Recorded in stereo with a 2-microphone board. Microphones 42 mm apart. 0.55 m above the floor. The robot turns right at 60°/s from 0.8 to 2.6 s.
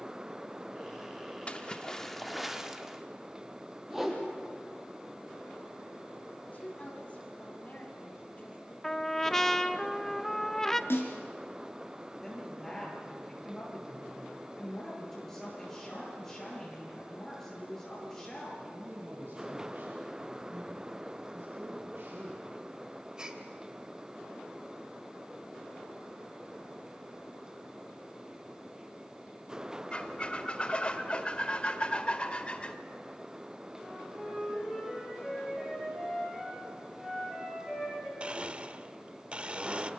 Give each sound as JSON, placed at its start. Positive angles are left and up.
{"t": 1.5, "sound": "a splash", "azimuth_deg": 130, "distance_m": 1.1}
{"t": 3.9, "sound": "a whoosh", "side_deg": -10, "distance_m": 3.0}
{"t": 6.4, "sound": "a woman speaking", "side_deg": 40, "distance_m": 5.0}
{"t": 8.8, "sound": "a trumpet", "side_deg": 10, "distance_m": 0.7}
{"t": 10.9, "sound": "a snare drum", "side_deg": 70, "distance_m": 3.0}
{"t": 12.2, "sound": "a woman speaking", "side_deg": 15, "distance_m": 8.5}
{"t": 18.7, "sound": "a man speaking", "side_deg": -70, "distance_m": 5.0}
{"t": 23.2, "sound": "a gasp", "side_deg": -20, "distance_m": 1.6}
{"t": 29.9, "sound": "a squeak", "side_deg": 30, "distance_m": 0.9}
{"t": 33.8, "sound": "a flute", "side_deg": 0, "distance_m": 7.0}
{"t": 38.2, "sound": "a blender", "side_deg": -30, "distance_m": 0.5}